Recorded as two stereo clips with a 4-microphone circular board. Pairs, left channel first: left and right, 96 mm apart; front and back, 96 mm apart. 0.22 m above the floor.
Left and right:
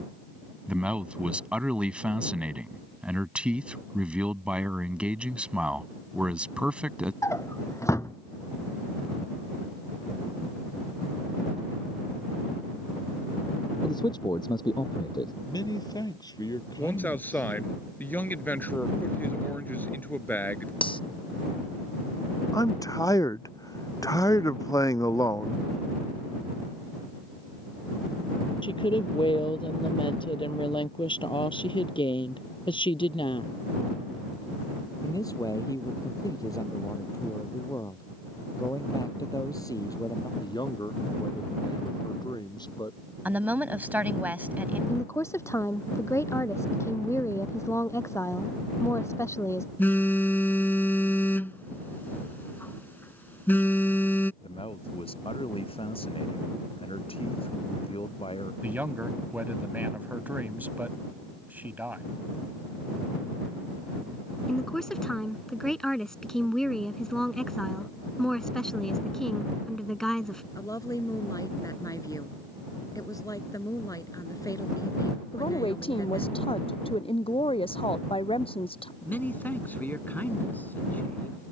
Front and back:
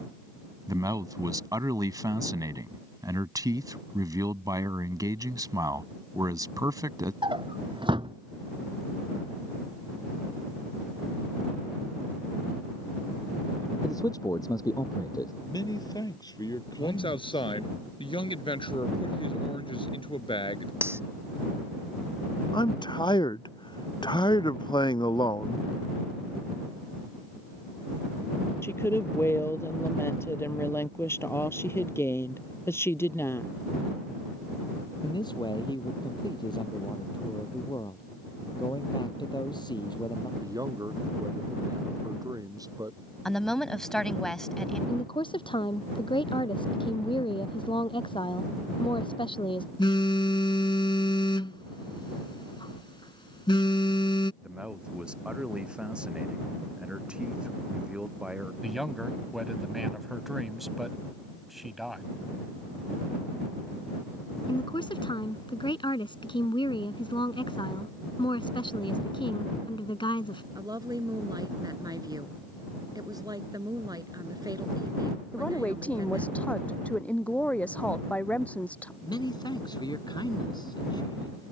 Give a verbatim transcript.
The mouth was utterly fascinating, and her teeth, revealed by her engaging smile, were as perfect as... The switchboards must be operated. Many thanks for your kindness. Once outside, the young adventurer put his oranges into a bag. I'm tired. Tired of playing alone. She could have wailed and lamented and relinquished all she had gained, but she did not. In this way, he would complete his underwater tour of the world, going back to those seas where the much younger weathered the man of her dreams, but... On the moment of starting west at... In the course of time, the great artist became weary of his long exile, more especially as... The mouth was utterly fascinating, and her teeth revealed by her... The younger wedded the man of her dreams, but she died. In the course of time, the great artist became weary of his long exile, more especially as the king, under the guise of... A lovely moonlight met my view. It was like the moonlight on the fatal evening. The runaway team was tugged to an inglorious halt by Remsen's... T- Many thanks for your kindness.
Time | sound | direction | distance
0.7 | a man speaking | 160° right | ?
7.2 | a drawer | 150° left | ?
13.8 | a man speaking | 50° left | ?
15.4 | a man speaking | 45° left | ?
16.8 | a man speaking | 20° left | ?
20.8 | cutlery clinking | 115° left | ?
22.5 | a man speaking | 40° left | ?
28.6 | a woman speaking | 65° left | ?
35.0 | a man speaking | 40° left | ?
40.4 | a man speaking | 130° left | ?
43.2 | a woman speaking | 75° right | ?
44.9 | a woman speaking | 30° left | ?
49.8 | a phone buzzing | 25° left | ?
54.4 | a man speaking | 100° left | ?
58.6 | a man speaking | 95° right | ?
64.5 | a woman speaking | 5° left | ?
70.5 | a woman speaking | 140° left | ?
75.3 | a woman speaking | 75° left | ?
79.0 | a man speaking | 25° left | ?